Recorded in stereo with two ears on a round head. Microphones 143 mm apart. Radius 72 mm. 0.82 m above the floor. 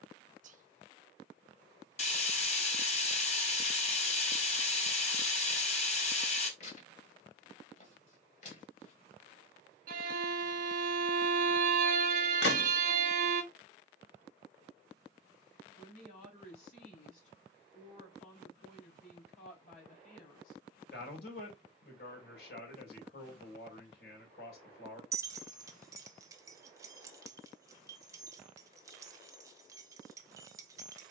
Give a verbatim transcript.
That'll do it, the gardener shouted as he hurled the watering can across the flower.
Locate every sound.
0.4 s whispering: 50° right (ahead or behind), 0.6 m
2.0 s frying: 45° left (ahead or behind), 2.5 m
6.6 s tearing paper: 45° left (ahead or behind), 1.4 m
9.9 s a violin: 50° right (ahead or behind), 1.0 m
12.4 s a gunshot: 70° left (ahead or behind), 1.2 m
15.8 s a woman speaking: 50° left (ahead or behind), 3 m
20.9 s a man speaking: 65° left (ahead or behind), 3 m
25.1 s keys jangling: 20° right (ahead or behind), 0.5 m